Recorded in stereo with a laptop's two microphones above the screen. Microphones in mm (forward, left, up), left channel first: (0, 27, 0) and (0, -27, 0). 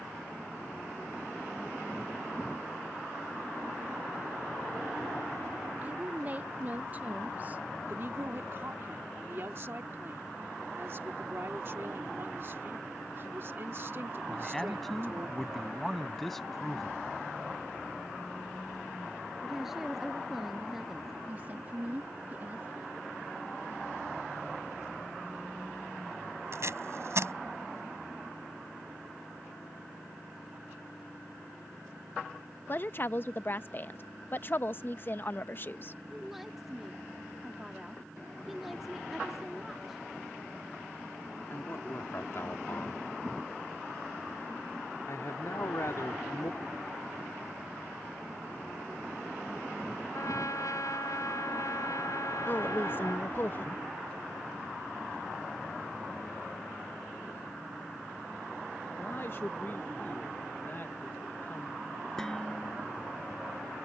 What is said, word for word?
I will make no terms. Then you go with Cotton on the outside plane. As with the bridle trailing along his feet, he was instinctively My attitude would be one of disapproval. 'Would I share with overflowing the happiness you sent for me?' he asked. Pleasure travels with a brass band, but trouble sneaks in on rubber shoes. He likes me, I thought out. He likes me ever so much. And what work art thou upon? I have now rather more... I'll leave some reporting. Why should we fear that which will come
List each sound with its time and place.
5.8 s a woman speaking: 30° right (ahead or behind)
7.9 s a woman speaking: 45° right (ahead or behind)
14.3 s a man speaking: 5° left (ahead or behind)
19.4 s a woman speaking: 5° right (ahead or behind)
21.3 s a woman speaking: 35° right (ahead or behind)
26.5 s tape being pulled: 55° right (ahead or behind)
32.7 s a woman speaking: 40° left (ahead or behind)
36.1 s a woman speaking: 5° right (ahead or behind)
41.5 s a man speaking: 50° left (ahead or behind)
45.1 s a man speaking: 65° left (ahead or behind)
50.1 s a trumpet: 80° left
52.5 s a woman speaking: 40° left (ahead or behind)
59.0 s a man speaking: 45° left (ahead or behind)
62.2 s dishes clattering: 10° left (ahead or behind)